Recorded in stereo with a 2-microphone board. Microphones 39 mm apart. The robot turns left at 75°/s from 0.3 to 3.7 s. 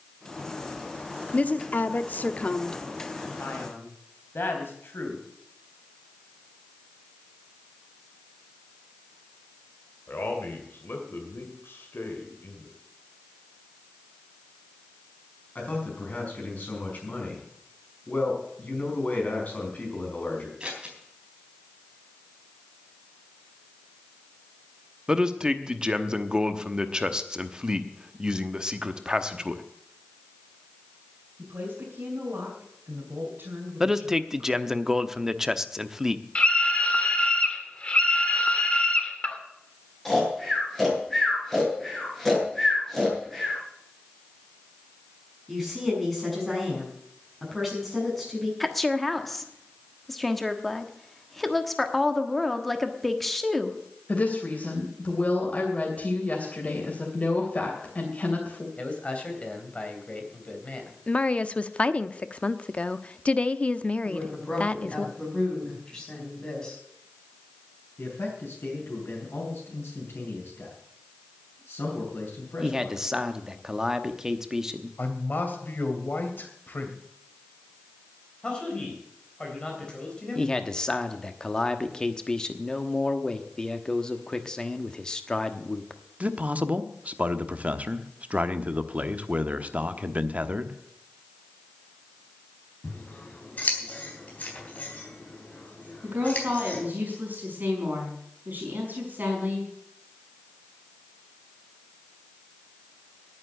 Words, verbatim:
Missus Abbott succumbed. Hiram, that is true. By all means, let the link stay in it. I thought that perhaps getting so much money, well, you know the way it acts on people in the larger. Let us take the gems and gold from their chests and flee, using the secret passageway. He placed the key in the lock, and the bolt turned. Let us take the gems and gold from their chests and flee. You see in me such as I am, a person sentenced to be... That's your house, the stranger replied. It looks for all the world like a big shoe. For this reason, the will I read to you yesterday is of no effect and cannot... It was ushered in by a great and good man. Marius was fighting six months ago. Today he is married. That is what... the rune after sending this. The effect is stated to have been almost instantaneous death. Some were placed in fresh. He had decided that Calliope Catesby should... I must be your white prince. How should he? Are you not betrothed to him? He had decided that Calliope Catesby should no more wake the echoes of quicksand with his strident whoop. Is it possible? Sputtered the professor, striding to the place where their stock had been tethered. The girl saw it was useless to say more, so she answered sadly,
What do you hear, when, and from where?
1.3 s a woman speaking: 130° left, 0.8 m; by 2.8 s 20° left, 0.8 m
3.4 s a man speaking: 75° left (ahead or behind), 3 m; by 5.3 s 70° left (ahead or behind), 3 m
10.1 s a man speaking: 70° left (ahead or behind), 2.5 m
15.6 s a man speaking: 40° left (ahead or behind), 5 m
20.6 s scissors: 30° right (ahead or behind), 4 m
25.1 s a man speaking: 20° right (ahead or behind), 1.0 m
31.4 s a woman speaking: 60° right (ahead or behind), 4 m
33.8 s a man speaking: 15° right (ahead or behind), 0.7 m
36.4 s a scream: 35° left (ahead or behind), 2 m
40.0 s snoring: 5° left (ahead or behind), 7 m
45.5 s a woman speaking: centre (ahead or behind), 7 m
48.6 s a woman speaking: 5° left (ahead or behind), 1.3 m
54.1 s a woman speaking: 40° left (ahead or behind), 3 m
58.8 s a man speaking: 30° left (ahead or behind), 3 m
61.1 s a woman speaking: 35° left (ahead or behind), 0.6 m
64.0 s a woman speaking: 20° left (ahead or behind), 5.5 m
68.0 s a man speaking: 80° left, 4 m
72.6 s a man speaking: 15° right (ahead or behind), 1.0 m
75.0 s a man speaking: 60° left (ahead or behind), 2.5 m
78.4 s a man speaking: 25° left (ahead or behind), 4 m
80.3 s a man speaking: 20° left (ahead or behind), 1.2 m
86.2 s a man speaking: 40° right (ahead or behind), 0.9 m
92.8 s scissors: 40° left (ahead or behind), 3.5 m
96.0 s a woman speaking: 55° right (ahead or behind), 4.5 m